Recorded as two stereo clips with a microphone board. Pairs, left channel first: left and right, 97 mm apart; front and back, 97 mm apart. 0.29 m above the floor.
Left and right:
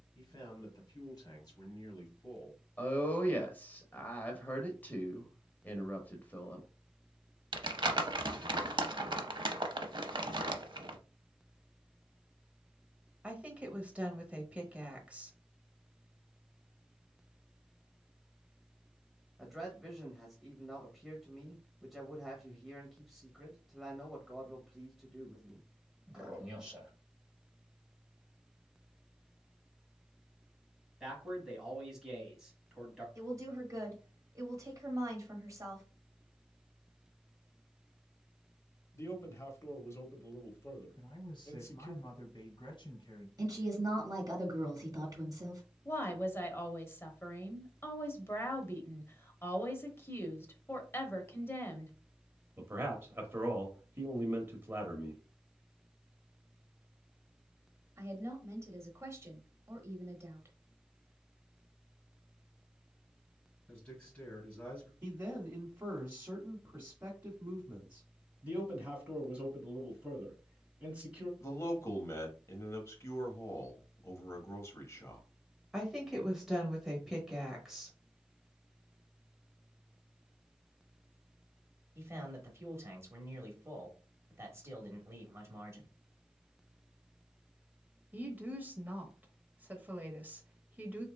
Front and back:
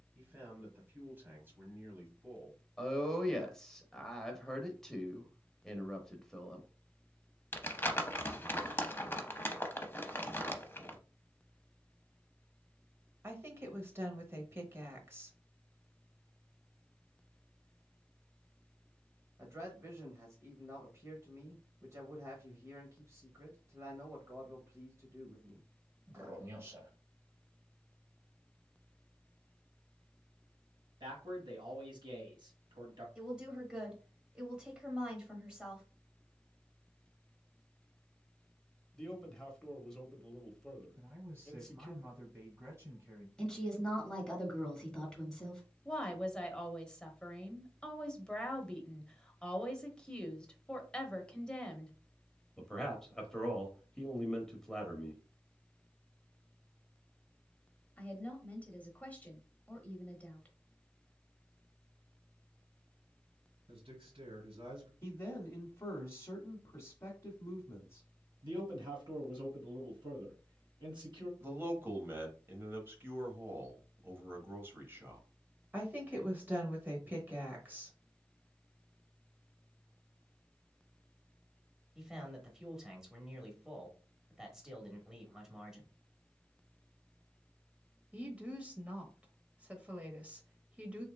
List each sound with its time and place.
0.1 s a man speaking: 115° left, 1.5 m
2.8 s a woman speaking: 75° left, 0.9 m
7.5 s crumpling: 65° right, 0.5 m
13.2 s a woman speaking: 150° right, 1.0 m
19.4 s a man speaking: straight behind, 1.0 m
26.1 s a man speaking: 165° right, 1.1 m
31.0 s a man speaking: 175° right, 2.0 m
33.1 s a woman speaking: 105° right, 1.6 m
38.9 s a man speaking: 75° left, 1.1 m
41.0 s a man speaking: 120° left, 2.5 m
43.4 s a woman speaking: 80° right, 1.5 m
45.9 s a woman speaking: 70° left, 0.9 m
52.6 s a man speaking: 75° right, 1.0 m
58.0 s a woman speaking: 60° right, 1.0 m
63.7 s a man speaking: 160° left, 3 m
65.0 s a man speaking: 40° right, 1.0 m
68.4 s a man speaking: 165° right, 2.5 m
71.4 s a man speaking: 130° left, 1.1 m
75.7 s a woman speaking: 170° right, 1.1 m
82.0 s a man speaking: 100° right, 1.2 m
88.1 s a woman speaking: 130° right, 1.0 m